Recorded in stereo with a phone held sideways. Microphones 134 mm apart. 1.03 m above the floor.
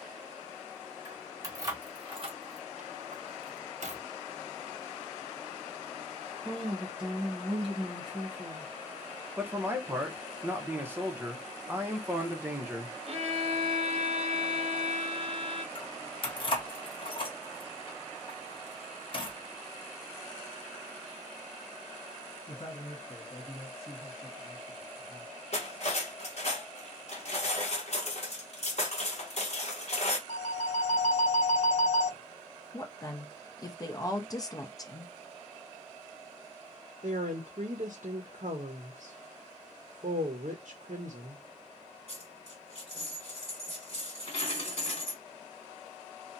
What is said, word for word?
But for my part, not being a soldier, I am fond of danger. Without an earthquake, I do not see how something like that can happen. What then, if they all disliked him? They are in three distinct colors. Oh, rich crimson.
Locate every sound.
1.1 s keys jangling: 20° right (ahead or behind), 1.2 m; by 4.0 s 55° right (ahead or behind), 0.7 m
6.5 s a woman speaking: 40° right (ahead or behind), 0.7 m
9.4 s a man speaking: 15° right (ahead or behind), 0.7 m
13.1 s a violin: 45° right (ahead or behind), 0.6 m
15.8 s keys jangling: 40° left (ahead or behind), 0.9 m
22.5 s a man speaking: 40° left (ahead or behind), 1.6 m
25.5 s cutlery clinking: 55° left (ahead or behind), 0.9 m
30.3 s a phone ringing: 55° left (ahead or behind), 0.7 m
32.7 s a woman speaking: 25° left (ahead or behind), 0.6 m
37.0 s a woman speaking: 65° right (ahead or behind), 0.6 m
42.1 s a dropped coin: 45° left (ahead or behind), 1.4 m